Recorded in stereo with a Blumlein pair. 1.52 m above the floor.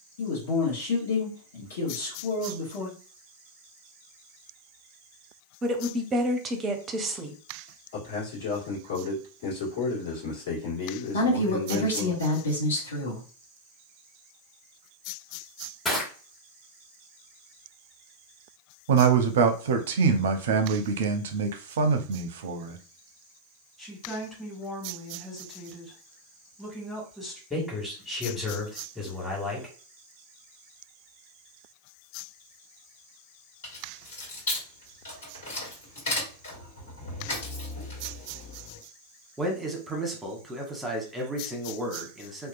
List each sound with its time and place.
0.2 s a man speaking: 55° left, 1.2 m
5.6 s a woman speaking: 20° right, 0.6 m
7.9 s a man speaking: 55° left, 1.6 m
11.1 s a woman speaking: 65° left, 1.1 m
15.8 s crushing: 15° left, 1.5 m
18.9 s a man speaking: 60° right, 0.5 m
23.8 s a woman speaking: 10° left, 1.6 m
27.5 s a man speaking: 10° left, 1.5 m
33.6 s keys jangling: 55° left, 1.7 m
39.4 s a man speaking: 10° right, 0.9 m